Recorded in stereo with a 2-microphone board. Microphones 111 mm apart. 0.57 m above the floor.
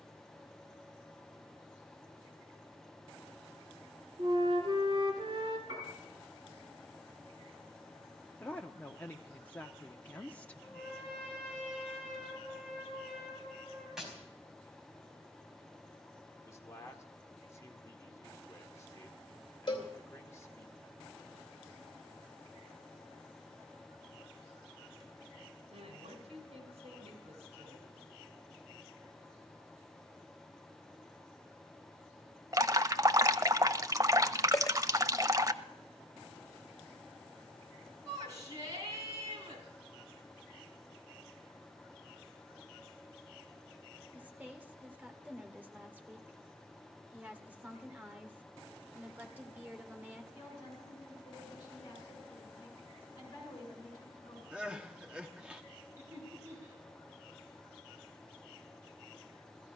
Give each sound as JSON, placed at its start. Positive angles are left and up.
{"t": 4.2, "sound": "a flute", "side_deg": -40, "distance_m": 2.5}
{"t": 5.7, "sound": "a piano", "side_deg": -45, "distance_m": 7.0}
{"t": 8.4, "sound": "a woman speaking", "side_deg": 15, "distance_m": 0.6}
{"t": 10.6, "sound": "a trumpet", "side_deg": 10, "distance_m": 9.5}
{"t": 14.0, "sound": "tapping", "side_deg": -5, "distance_m": 5.0}
{"t": 16.4, "sound": "a man speaking", "side_deg": 30, "distance_m": 1.8}
{"t": 19.7, "sound": "a cowbell", "side_deg": 45, "distance_m": 2.5}
{"t": 25.7, "sound": "a woman speaking", "side_deg": -60, "distance_m": 5.0}
{"t": 32.5, "sound": "dripping", "side_deg": -30, "distance_m": 0.6}
{"t": 34.5, "sound": "a dropped coin", "side_deg": 30, "distance_m": 1.4}
{"t": 38.0, "sound": "a shout", "side_deg": -35, "distance_m": 6.0}
{"t": 44.1, "sound": "a woman speaking", "side_deg": -15, "distance_m": 1.9}
{"t": 50.3, "sound": "a woman speaking", "side_deg": 30, "distance_m": 6.5}
{"t": 54.5, "sound": "crying", "side_deg": -10, "distance_m": 1.2}
{"t": 56.0, "sound": "laughter", "side_deg": -20, "distance_m": 4.0}